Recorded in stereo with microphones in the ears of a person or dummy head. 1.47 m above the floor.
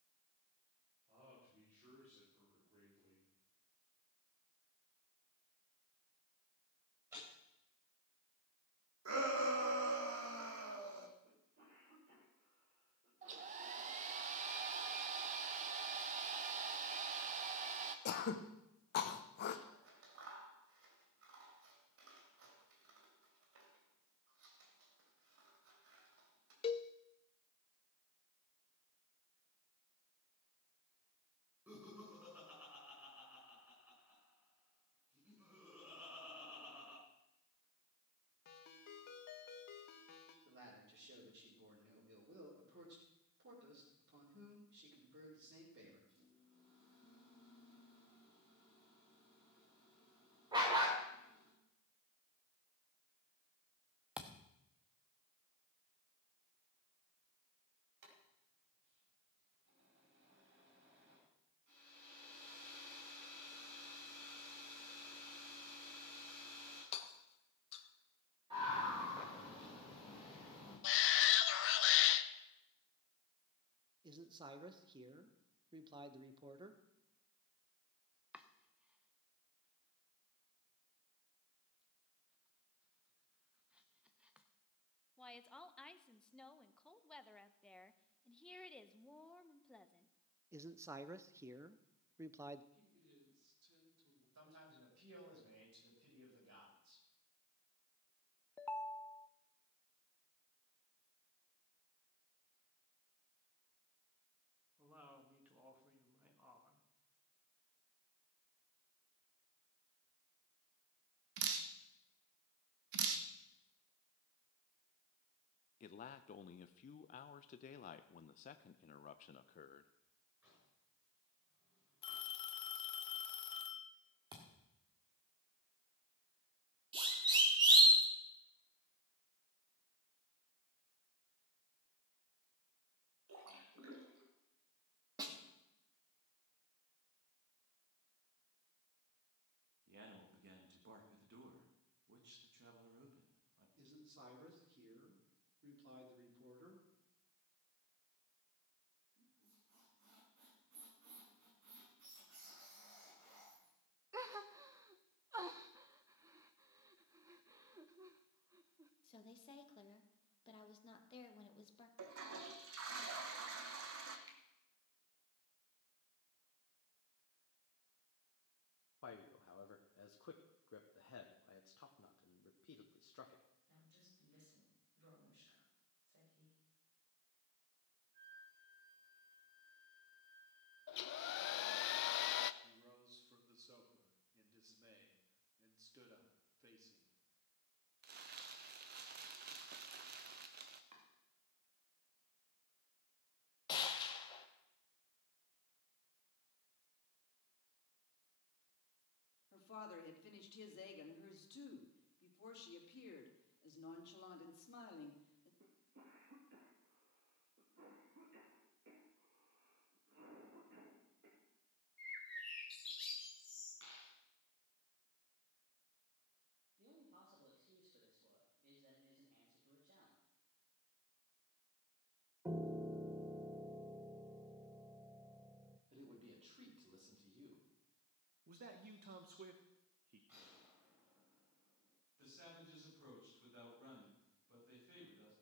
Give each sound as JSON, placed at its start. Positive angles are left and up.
{"t": 1.1, "sound": "a man speaking", "side_deg": -35, "distance_m": 7.0}
{"t": 7.1, "sound": "tearing paper", "side_deg": -15, "distance_m": 7.5}
{"t": 9.1, "sound": "a shout", "side_deg": -75, "distance_m": 3.0}
{"t": 11.2, "sound": "a cough", "side_deg": -50, "distance_m": 8.0}
{"t": 13.2, "sound": "a hair dryer", "side_deg": -40, "distance_m": 0.9}
{"t": 18.1, "sound": "throat clearing", "side_deg": 55, "distance_m": 1.0}
{"t": 19.7, "sound": "scissors", "side_deg": -70, "distance_m": 3.0}
{"t": 26.6, "sound": "a cowbell", "side_deg": 30, "distance_m": 0.6}
{"t": 31.7, "sound": "laughter", "side_deg": -10, "distance_m": 6.5}
{"t": 38.5, "sound": "a ringtone", "side_deg": 50, "distance_m": 1.3}
{"t": 40.5, "sound": "a man speaking", "side_deg": -55, "distance_m": 5.0}
{"t": 46.1, "sound": "a microwave", "side_deg": -65, "distance_m": 6.5}
{"t": 50.5, "sound": "a dog barking", "side_deg": -20, "distance_m": 2.5}
{"t": 54.2, "sound": "a thud", "side_deg": -5, "distance_m": 1.0}
{"t": 58.0, "sound": "boiling", "side_deg": -60, "distance_m": 5.5}
{"t": 61.7, "sound": "a hair dryer", "side_deg": -60, "distance_m": 8.5}
{"t": 66.9, "sound": "hammering", "side_deg": 35, "distance_m": 1.5}
{"t": 68.5, "sound": "a scream", "side_deg": -25, "distance_m": 7.0}
{"t": 70.8, "sound": "a shout", "side_deg": 70, "distance_m": 1.0}
{"t": 74.0, "sound": "a man speaking", "side_deg": -25, "distance_m": 1.2}
{"t": 78.3, "sound": "chopping", "side_deg": 0, "distance_m": 0.7}
{"t": 85.2, "sound": "a woman speaking", "side_deg": 5, "distance_m": 1.1}
{"t": 90.5, "sound": "a man speaking", "side_deg": -15, "distance_m": 0.7}
{"t": 92.7, "sound": "a woman speaking", "side_deg": -85, "distance_m": 5.0}
{"t": 94.3, "sound": "a man speaking", "side_deg": -75, "distance_m": 7.0}
{"t": 98.6, "sound": "a ringtone", "side_deg": 10, "distance_m": 0.5}
{"t": 104.8, "sound": "a woman speaking", "side_deg": -5, "distance_m": 1.6}
{"t": 111.4, "sound": "dripping", "side_deg": -55, "distance_m": 0.8}
{"t": 115.8, "sound": "a man speaking", "side_deg": 45, "distance_m": 0.7}
{"t": 120.4, "sound": "a drawer", "side_deg": -15, "distance_m": 7.0}
{"t": 122.0, "sound": "a phone ringing", "side_deg": 30, "distance_m": 0.6}
{"t": 124.3, "sound": "a thud", "side_deg": -15, "distance_m": 1.3}
{"t": 126.9, "sound": "a siren", "side_deg": -30, "distance_m": 2.5}
{"t": 133.3, "sound": "a splash", "side_deg": -75, "distance_m": 3.0}
{"t": 135.2, "sound": "a snare drum", "side_deg": -20, "distance_m": 2.5}
{"t": 139.9, "sound": "a man speaking", "side_deg": -55, "distance_m": 2.0}
{"t": 143.8, "sound": "a man speaking", "side_deg": -60, "distance_m": 4.5}
{"t": 149.2, "sound": "a squeak", "side_deg": -60, "distance_m": 7.5}
{"t": 154.1, "sound": "a gasp", "side_deg": -15, "distance_m": 0.7}
{"t": 159.0, "sound": "a woman speaking", "side_deg": 30, "distance_m": 1.8}
{"t": 162.0, "sound": "a toilet flushing", "side_deg": -70, "distance_m": 1.4}
{"t": 164.3, "sound": "a finger snap", "side_deg": -20, "distance_m": 2.0}
{"t": 169.0, "sound": "a man speaking", "side_deg": 80, "distance_m": 1.2}
{"t": 173.7, "sound": "a woman speaking", "side_deg": -55, "distance_m": 7.5}
{"t": 178.1, "sound": "a flute", "side_deg": -60, "distance_m": 9.5}
{"t": 180.9, "sound": "a hair dryer", "side_deg": 60, "distance_m": 0.6}
{"t": 182.6, "sound": "a man speaking", "side_deg": -15, "distance_m": 3.0}
{"t": 188.0, "sound": "crumpling", "side_deg": -45, "distance_m": 0.7}
{"t": 190.9, "sound": "chopping", "side_deg": -35, "distance_m": 2.5}
{"t": 193.7, "sound": "a gunshot", "side_deg": 20, "distance_m": 1.6}
{"t": 199.5, "sound": "a woman speaking", "side_deg": 55, "distance_m": 3.0}
{"t": 205.6, "sound": "a cough", "side_deg": -55, "distance_m": 2.0}
{"t": 212.0, "sound": "a bird", "side_deg": 10, "distance_m": 2.5}
{"t": 213.8, "sound": "a dropped coin", "side_deg": -60, "distance_m": 6.0}
{"t": 216.8, "sound": "a man speaking", "side_deg": -40, "distance_m": 2.5}
{"t": 222.4, "sound": "a piano", "side_deg": -15, "distance_m": 0.6}
{"t": 225.9, "sound": "a man speaking", "side_deg": -30, "distance_m": 3.5}
{"t": 228.5, "sound": "a man speaking", "side_deg": -45, "distance_m": 1.0}
{"t": 230.3, "sound": "a gunshot", "side_deg": -10, "distance_m": 7.0}
{"t": 232.2, "sound": "a man speaking", "side_deg": -50, "distance_m": 7.0}